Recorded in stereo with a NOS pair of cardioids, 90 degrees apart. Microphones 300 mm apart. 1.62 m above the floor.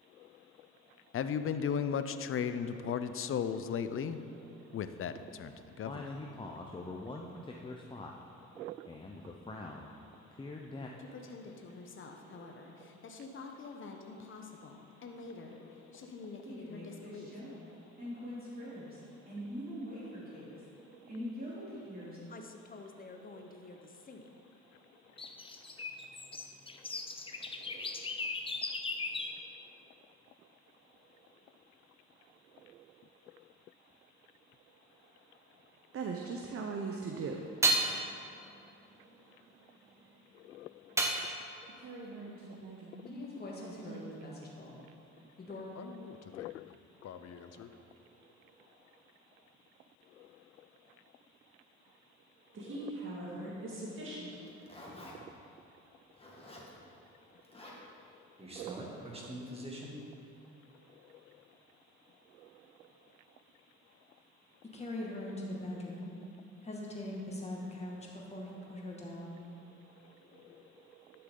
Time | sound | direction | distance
1.1 | a man speaking | 45° left | 0.5 m
5.8 | a man speaking | 15° left | 0.7 m
11.0 | a woman speaking | 45° left | 0.9 m
16.4 | a woman speaking | 30° right | 3.5 m
22.3 | a woman speaking | 30° left | 1.0 m
25.2 | a bird | 20° left | 0.6 m
35.9 | a woman speaking | 50° right | 0.8 m
37.6 | hammering | 10° right | 1.1 m
41.7 | a woman speaking | 45° right | 1.1 m
43.0 | a woman speaking | 30° left | 1.7 m
45.8 | a man speaking | 55° left | 0.7 m
52.5 | a woman speaking | 40° right | 2 m
54.5 | a zipper | 20° left | 1.8 m
58.4 | a man speaking | 20° right | 2.5 m
64.6 | a woman speaking | 20° left | 2.0 m